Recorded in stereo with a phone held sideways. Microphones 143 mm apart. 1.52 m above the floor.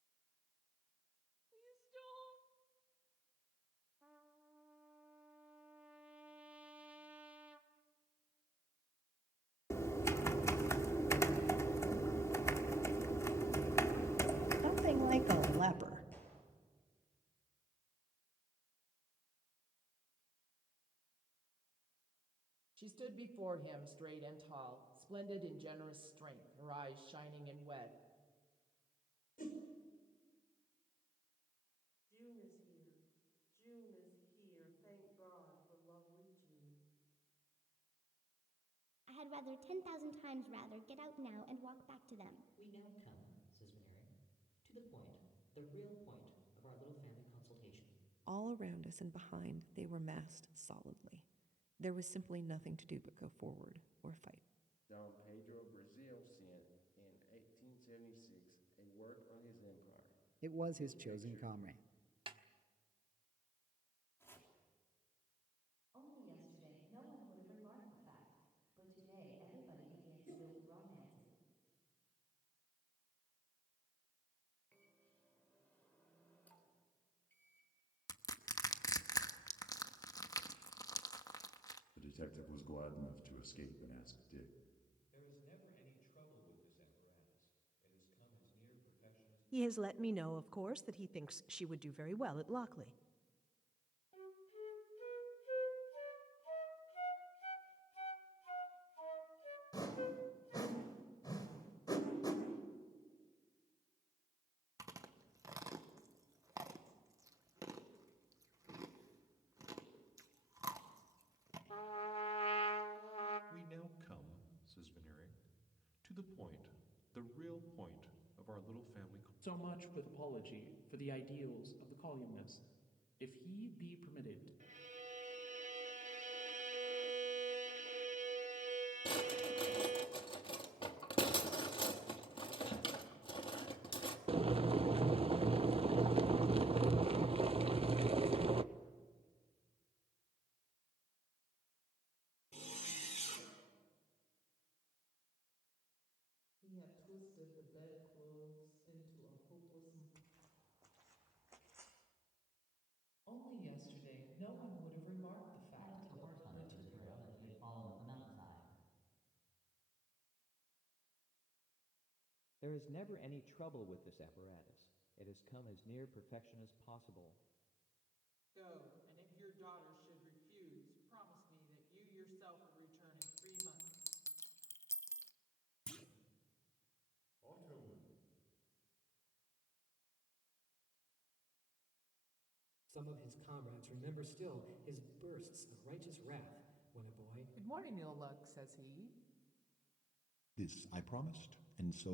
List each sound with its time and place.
1.5 s crying: 5° right (ahead or behind), 1.8 m
4.0 s a trumpet: 10° right (ahead or behind), 2 m
9.7 s typing on a keyboard: 20° left (ahead or behind), 1.8 m
14.6 s a woman speaking: 60° right (ahead or behind), 1.3 m
16.1 s a gunshot: 10° left (ahead or behind), 5.5 m
22.8 s a woman speaking: 35° right (ahead or behind), 1.8 m
29.4 s a whoosh: 90° left, 5.5 m
32.1 s a woman speaking: 20° left (ahead or behind), 7.5 m
39.1 s a woman speaking: 50° right (ahead or behind), 1.2 m
42.6 s a man speaking: 50° left (ahead or behind), 5.5 m
48.3 s a woman speaking: 60° right (ahead or behind), 0.6 m
54.9 s a man speaking: 70° left (ahead or behind), 3 m
60.4 s a man speaking: 75° right (ahead or behind), 0.7 m
62.3 s a snare drum: 40° right (ahead or behind), 1.2 m
64.2 s chopping: 15° left (ahead or behind), 4 m
65.9 s a woman speaking: 20° right (ahead or behind), 8.5 m
70.3 s a whoosh: 70° left (ahead or behind), 8.5 m
74.7 s a microwave: 10° left (ahead or behind), 4.5 m
78.1 s crushing: 25° left (ahead or behind), 1.2 m
82.0 s a man speaking: 80° left, 2.5 m
85.1 s a man speaking: 75° left (ahead or behind), 8.5 m
89.5 s a woman speaking: 5° right (ahead or behind), 0.6 m
94.1 s a flute: 50° left (ahead or behind), 2 m
99.7 s a whoosh: 25° left (ahead or behind), 3.5 m
104.8 s chewing: 25° right (ahead or behind), 1.6 m
111.7 s a trumpet: 45° left (ahead or behind), 1.5 m
113.5 s a man speaking: centre (ahead or behind), 3 m
119.4 s a woman speaking: 80° left, 2.5 m
124.6 s a violin: 65° right (ahead or behind), 1.5 m
129.1 s a drawer: 40° left (ahead or behind), 1.8 m
134.3 s boiling: 45° right (ahead or behind), 0.7 m
142.5 s a zipper: 55° left (ahead or behind), 3.5 m
146.6 s a woman speaking: 35° left (ahead or behind), 5.5 m
150.2 s footsteps: 30° right (ahead or behind), 5 m; by 151.9 s 15° right (ahead or behind), 4 m
153.3 s a woman speaking: 65° left (ahead or behind), 5.5 m
155.8 s a man speaking: 35° right (ahead or behind), 10 m
162.6 s a man speaking: 55° left (ahead or behind), 0.8 m
168.6 s a woman speaking: 30° right (ahead or behind), 5 m
173.2 s a clink: 20° left (ahead or behind), 0.6 m
175.9 s a clunk: 5° left (ahead or behind), 1.8 m
177.4 s a man speaking: 15° left (ahead or behind), 7 m
182.9 s a man speaking: 65° right (ahead or behind), 4.5 m
187.6 s a woman speaking: 25° right (ahead or behind), 1.9 m
190.6 s a man speaking: 60° left (ahead or behind), 1.0 m